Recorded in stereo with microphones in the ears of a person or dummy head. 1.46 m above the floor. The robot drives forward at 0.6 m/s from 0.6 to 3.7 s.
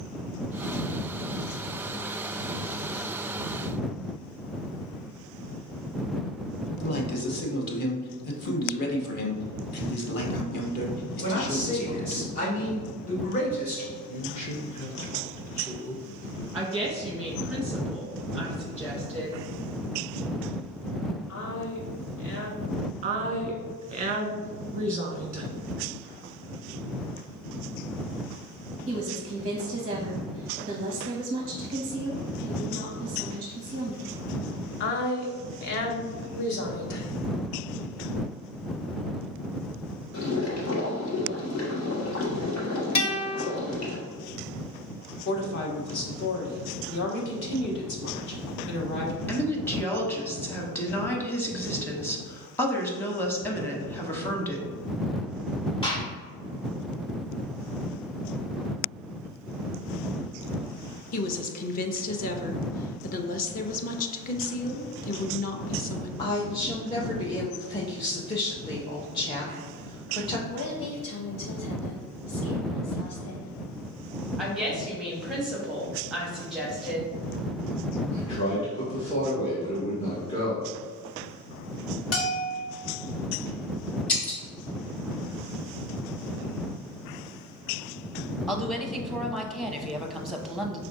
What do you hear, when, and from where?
6.8 s a man speaking: 55° left (ahead or behind), 0.9 m
11.2 s a man speaking: 50° left (ahead or behind), 1.7 m
14.0 s a man speaking: 35° left (ahead or behind), 0.6 m
16.5 s a woman speaking: 10° right (ahead or behind), 0.6 m
21.3 s a woman speaking: 75° left (ahead or behind), 1.2 m
23.0 s a woman speaking: 40° right (ahead or behind), 0.7 m
28.9 s a woman speaking: 25° right (ahead or behind), 0.6 m
34.8 s a woman speaking: 65° left (ahead or behind), 0.8 m
40.1 s boiling: 70° left (ahead or behind), 1.2 m
43.0 s a guitar: 30° left (ahead or behind), 0.9 m
45.2 s a woman speaking: 65° left (ahead or behind), 1.1 m
49.3 s a woman speaking: 10° left (ahead or behind), 0.9 m
55.8 s a gunshot: 30° left (ahead or behind), 1.1 m
61.1 s a woman speaking: 45° left (ahead or behind), 0.6 m
66.2 s a woman speaking: 25° left (ahead or behind), 0.6 m
70.5 s a woman speaking: 75° left (ahead or behind), 0.8 m
74.4 s a woman speaking: centre (ahead or behind), 1.4 m
78.1 s a man speaking: 40° left (ahead or behind), 1.2 m
82.1 s a bell: 70° left (ahead or behind), 1.0 m
84.1 s breaking glass: 60° left (ahead or behind), 1.8 m
88.5 s a woman speaking: centre (ahead or behind), 0.6 m